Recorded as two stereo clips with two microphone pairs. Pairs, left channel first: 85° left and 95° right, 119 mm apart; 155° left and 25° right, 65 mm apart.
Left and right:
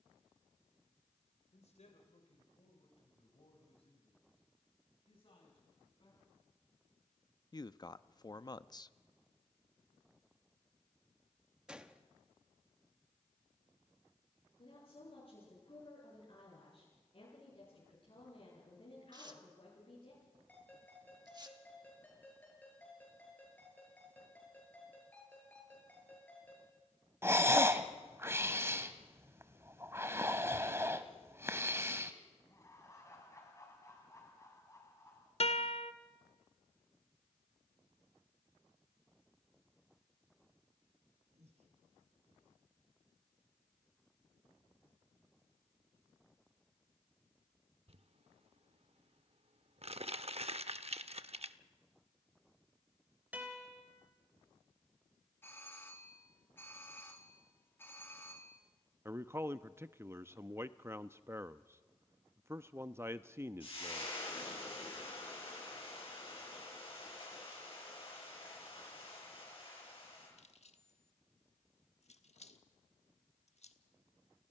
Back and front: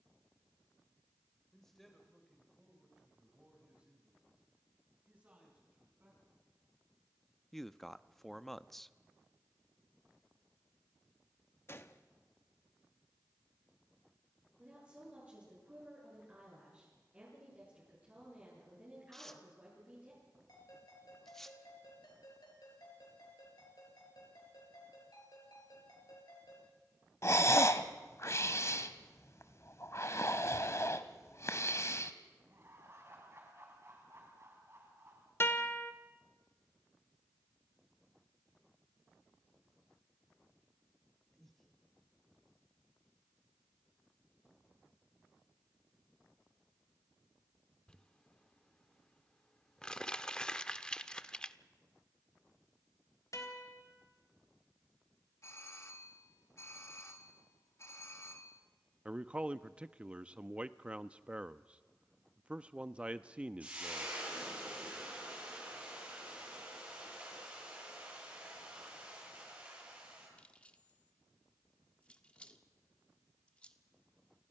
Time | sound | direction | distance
1.5 | a man speaking | 75° left | 3 m
7.5 | a man speaking | 75° left | 0.5 m
11.7 | a gunshot | 175° right | 1.0 m
14.6 | a woman speaking | 45° left | 9.5 m
19.1 | tearing paper | 125° right | 1.4 m
20.5 | a ringtone | 160° left | 8 m
27.2 | breathing | 165° right | 1.1 m
32.5 | laughter | 20° left | 5 m
35.4 | a guitar | 110° left | 1.4 m
41.3 | breathing | 115° right | 3.5 m
47.9 | crumpling | 125° right | 0.6 m
53.3 | a guitar | 170° right | 3.5 m
55.4 | a doorbell | 150° left | 2.0 m
59.0 | a man speaking | 70° right | 0.5 m
63.6 | frying | 45° left | 8.5 m
70.4 | keys jangling | 85° left | 1.1 m